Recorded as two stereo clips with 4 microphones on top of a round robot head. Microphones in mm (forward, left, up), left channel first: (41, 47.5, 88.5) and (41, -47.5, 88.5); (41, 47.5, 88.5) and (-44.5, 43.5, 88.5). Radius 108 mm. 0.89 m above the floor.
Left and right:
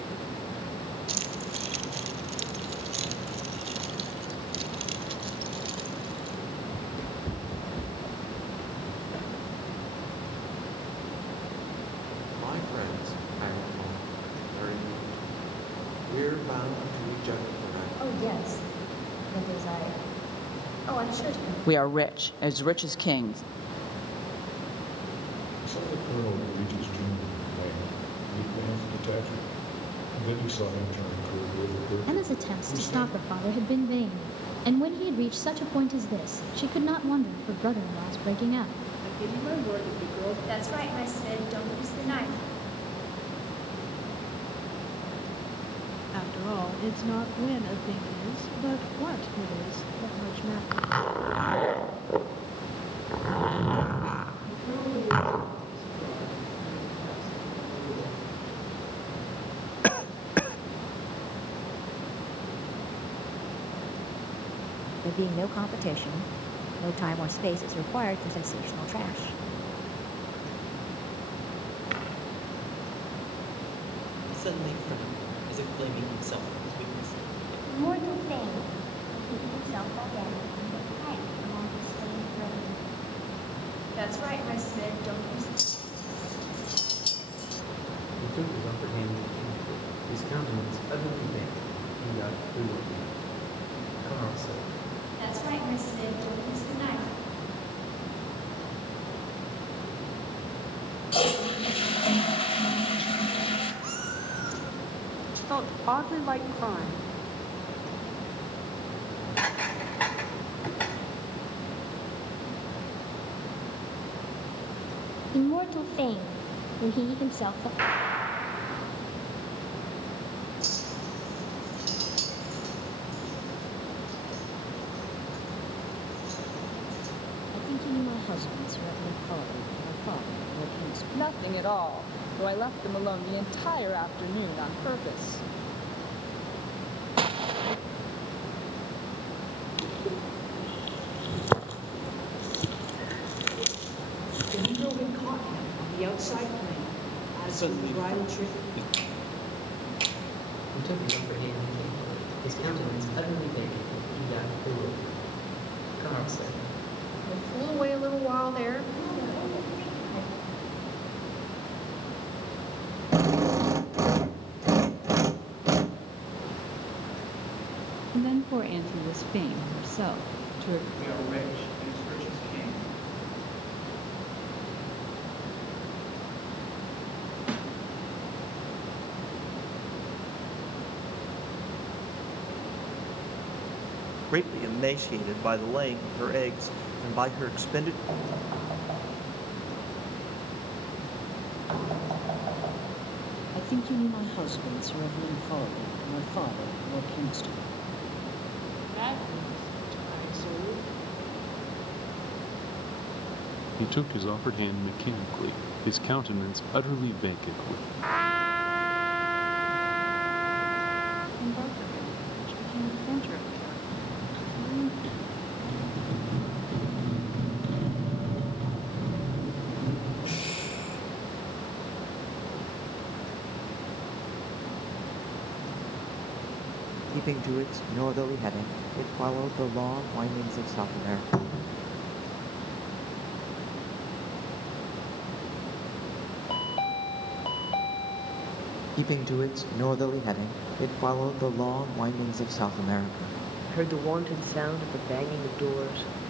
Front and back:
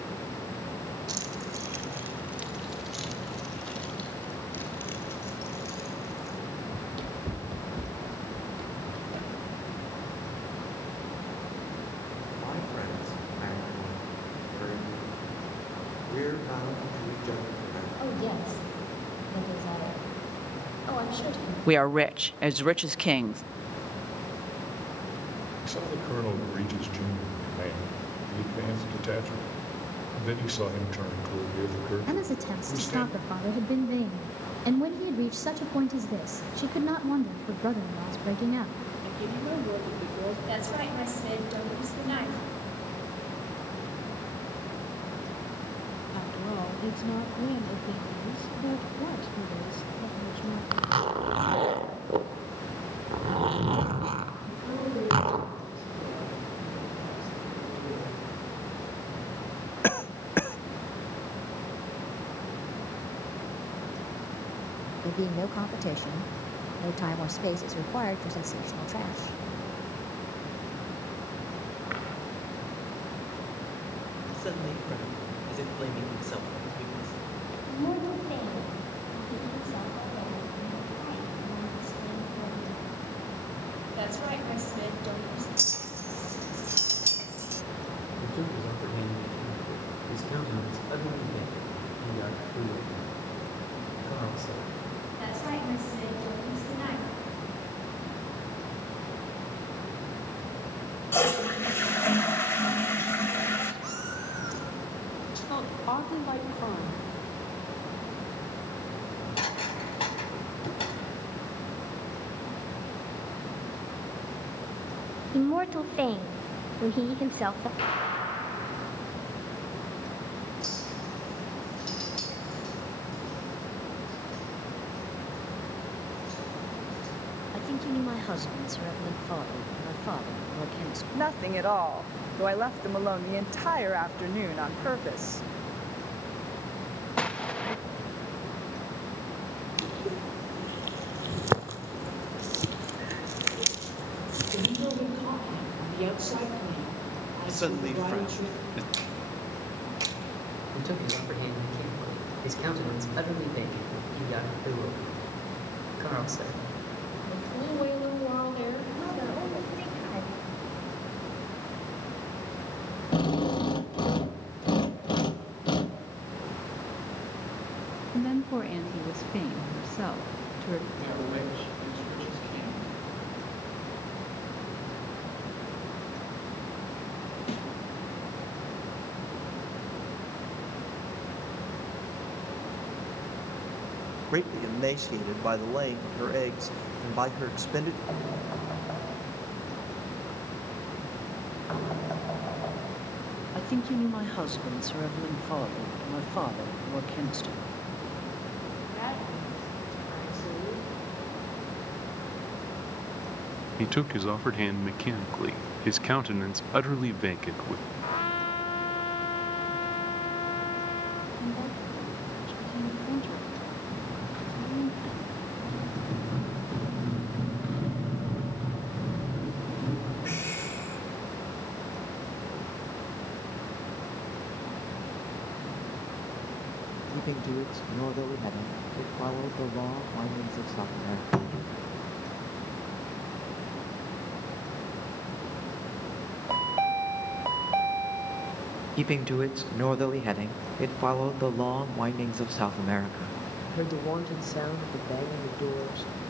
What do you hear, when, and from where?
1.1 s keys jangling: 125° right, 1.4 m; by 6.4 s 55° right, 3 m
6.7 s running footsteps: 155° left, 2.5 m; by 12.3 s 165° left, 5.5 m
12.4 s a man speaking: 55° right, 3.5 m
18.0 s a woman speaking: 35° left, 6 m
21.7 s a woman speaking: 105° left, 0.6 m
25.6 s a man speaking: 95° left, 4.5 m
32.1 s a woman speaking: 130° right, 1.1 m
39.0 s a woman speaking: 160° right, 3 m
40.5 s a woman speaking: straight behind, 5.5 m
46.1 s a woman speaking: 10° left, 1.3 m
50.7 s a zipper: 170° left, 1.4 m
54.5 s a woman speaking: 175° right, 8.5 m
59.8 s a cough: 35° left, 0.7 m
65.0 s a woman speaking: 35° left, 0.9 m
71.9 s breaking glass: 110° right, 3.5 m
74.3 s a man speaking: 80° right, 3.5 m
77.7 s a woman speaking: 15° right, 6.5 m
84.0 s a woman speaking: 175° right, 5 m
85.6 s a clink: 120° left, 0.7 m
88.2 s a man speaking: 35° left, 3.5 m
95.2 s a woman speaking: 95° right, 8 m
101.1 s a toilet flushing: 65° left, 3.5 m
103.8 s a cat meowing: 125° right, 5.5 m
105.3 s a woman speaking: 20° right, 3 m
108.9 s dishes clattering: 15° left, 4.5 m
115.3 s a woman speaking: 110° left, 1.6 m
117.8 s a gunshot: 20° right, 6 m
120.6 s a clink: 80° right, 3 m
127.5 s a woman speaking: 90° left, 1.5 m
131.1 s a woman speaking: 125° left, 0.9 m
137.2 s an explosion: 75° right, 1.4 m
139.8 s crushing: 160° left, 0.6 m
144.5 s a woman speaking: straight behind, 4.5 m
147.5 s a man speaking: 100° left, 2 m
148.9 s a finger snap: 125° right, 1.4 m
150.7 s a man speaking: 135° left, 5 m
157.2 s a woman speaking: 5° left, 4 m
158.9 s a woman speaking: 105° left, 5.5 m
163.1 s a drill: 30° right, 0.9 m
168.1 s a woman speaking: 75° right, 1.1 m
171.0 s a woman speaking: straight behind, 8 m
177.5 s a snare drum: 20° right, 0.5 m
184.3 s a man speaking: 145° right, 1.2 m
188.1 s knocking: 70° right, 4 m
193.6 s a woman speaking: 80° left, 1.8 m
198.9 s a woman speaking: 55° right, 3.5 m
203.8 s a man speaking: 105° left, 0.6 m
208.0 s a trumpet: straight ahead, 0.5 m
211.4 s a woman speaking: 15° left, 1.9 m
213.9 s cutlery clinking: 100° right, 8 m
220.2 s breathing: 65° left, 5.5 m
227.1 s a man speaking: 35° right, 0.7 m
231.3 s a cupboard door: 90° left, 1.0 m
236.5 s a chime: 125° left, 0.6 m
239.0 s a man speaking: 110° left, 1.2 m
243.7 s a woman speaking: 20° right, 1.3 m